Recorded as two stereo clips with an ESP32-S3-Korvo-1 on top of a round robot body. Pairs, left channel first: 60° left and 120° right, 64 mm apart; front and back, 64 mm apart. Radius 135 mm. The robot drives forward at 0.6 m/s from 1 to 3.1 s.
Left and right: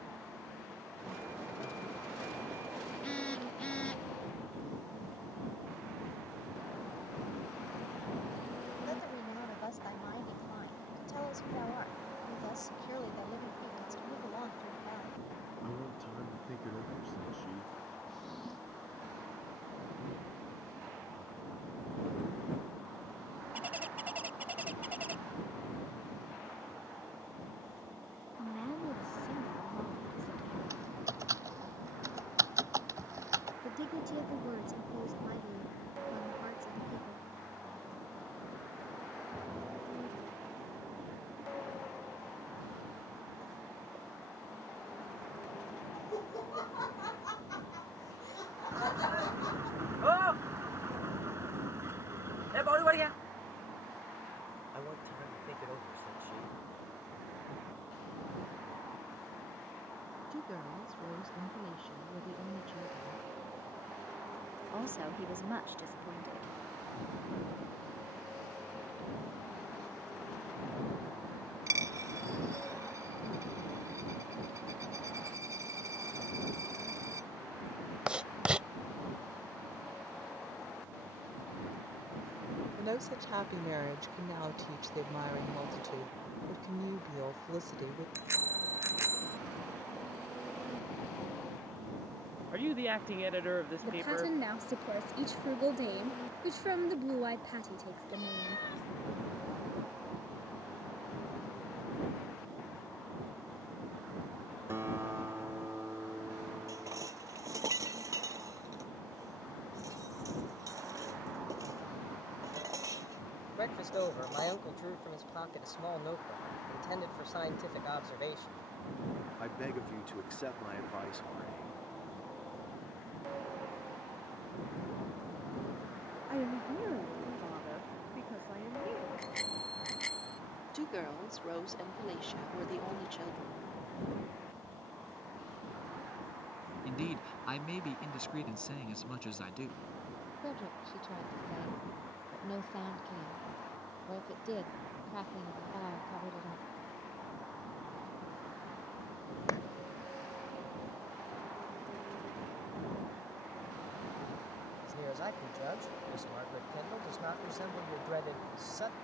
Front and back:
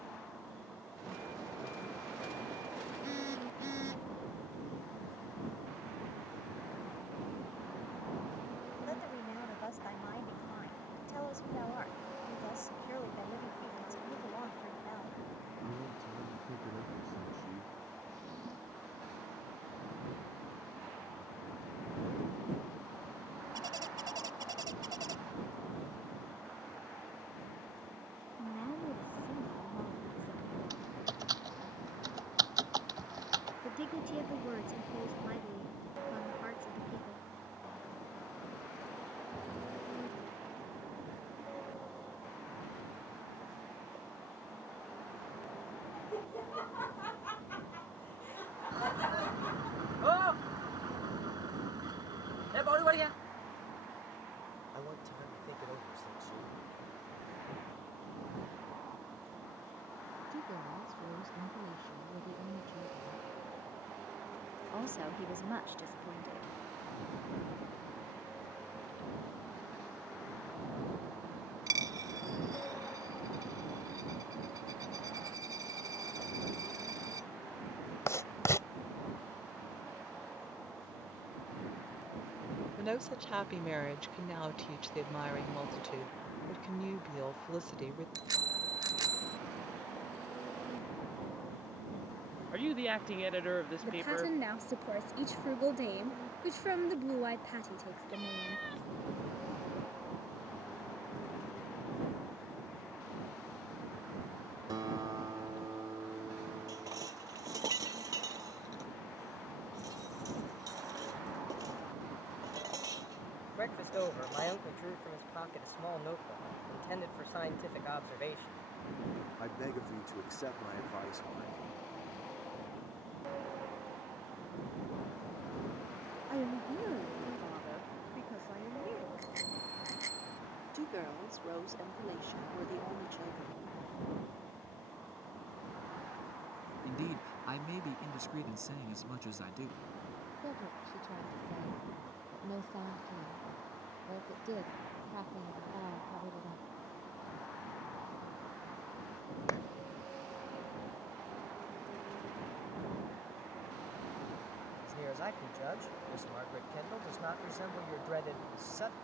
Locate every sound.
3.0 s a phone buzzing: 135° left
8.8 s a woman speaking: 50° left
15.6 s a man speaking: 150° left
18.1 s a drawer: 150° left
23.5 s a bird: 175° left
28.4 s a woman speaking: 10° right
30.7 s typing on a keyboard: 160° right
33.6 s a woman speaking: 110° right
39.3 s a splash: 140° right
45.9 s laughter: 55° left
48.7 s a shout: 165° right
54.7 s a man speaking: 175° right
60.3 s a woman speaking: 160° left
64.7 s a woman speaking: 150° right
71.7 s a dropped coin: 155° right
78.1 s writing: 45° right
82.8 s a woman speaking: 100° right
88.2 s a bicycle bell: 165° right
92.5 s a woman speaking: 120° right
93.8 s a woman speaking: 140° right
98.1 s a cat meowing: 85° left
104.7 s a guitar: 170° right
106.7 s dishes clattering: 155° right
113.6 s a man speaking: 55° left
119.4 s a man speaking: 10° right
126.3 s a woman speaking: 155° right
129.2 s a bicycle bell: 140° left
130.7 s a woman speaking: 140° left
136.8 s a man speaking: 135° left
140.4 s a woman speaking: 140° left
149.5 s a clap: 35° left
154.8 s a man speaking: 135° right